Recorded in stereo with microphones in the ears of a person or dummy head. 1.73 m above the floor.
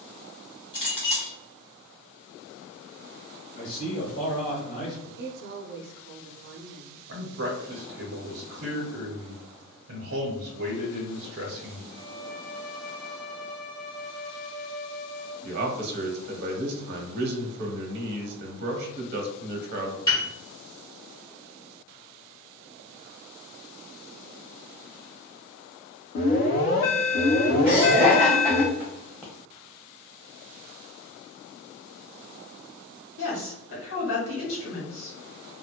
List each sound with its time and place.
0.7 s a clink: 25° left (ahead or behind), 1.3 m
3.6 s a man speaking: 65° left (ahead or behind), 1.0 m
5.2 s a woman speaking: 60° right (ahead or behind), 0.6 m
7.1 s a man speaking: 65° right (ahead or behind), 0.9 m
11.9 s a violin: 60° left (ahead or behind), 1.1 m
15.4 s a man speaking: 55° right (ahead or behind), 0.8 m
20.1 s a piano: 30° left (ahead or behind), 1.1 m
26.1 s an alarm: 45° left (ahead or behind), 0.6 m
27.6 s laughter: 5° left (ahead or behind), 0.7 m
33.2 s a woman speaking: 75° left (ahead or behind), 1.5 m